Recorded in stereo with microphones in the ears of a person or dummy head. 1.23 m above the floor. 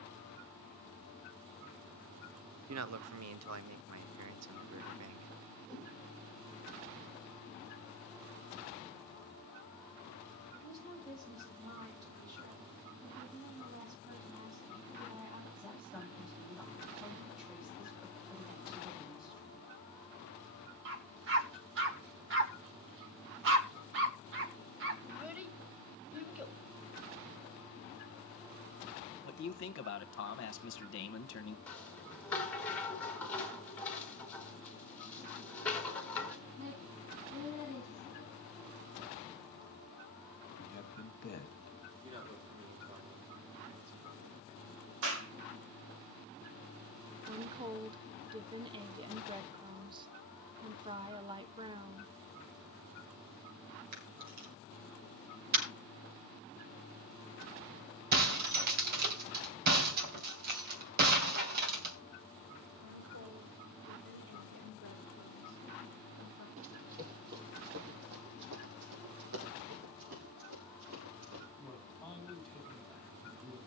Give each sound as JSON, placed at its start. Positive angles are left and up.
{"t": 2.7, "sound": "a man speaking", "side_deg": -80, "distance_m": 0.6}
{"t": 5.7, "sound": "a whoosh", "side_deg": -20, "distance_m": 8.5}
{"t": 10.5, "sound": "a woman speaking", "side_deg": -20, "distance_m": 8.0}
{"t": 15.5, "sound": "a woman speaking", "side_deg": -5, "distance_m": 8.5}
{"t": 20.9, "sound": "a dog barking", "side_deg": -60, "distance_m": 1.4}
{"t": 25.1, "sound": "a child speaking", "side_deg": -5, "distance_m": 1.3}
{"t": 29.2, "sound": "a man speaking", "side_deg": 70, "distance_m": 1.1}
{"t": 31.7, "sound": "a rattle", "side_deg": 10, "distance_m": 3.0}
{"t": 36.6, "sound": "a woman speaking", "side_deg": -30, "distance_m": 9.0}
{"t": 40.6, "sound": "a man speaking", "side_deg": 55, "distance_m": 1.3}
{"t": 42.0, "sound": "a man speaking", "side_deg": -25, "distance_m": 3.0}
{"t": 45.0, "sound": "a clap", "side_deg": -70, "distance_m": 1.9}
{"t": 47.3, "sound": "a woman speaking", "side_deg": -20, "distance_m": 0.6}
{"t": 53.9, "sound": "a camera shutter", "side_deg": -55, "distance_m": 5.0}
{"t": 58.1, "sound": "breaking glass", "side_deg": -50, "distance_m": 3.0}
{"t": 62.8, "sound": "a woman speaking", "side_deg": -90, "distance_m": 4.0}
{"t": 66.6, "sound": "running footsteps", "side_deg": -40, "distance_m": 2.5}
{"t": 71.6, "sound": "a man speaking", "side_deg": 5, "distance_m": 7.5}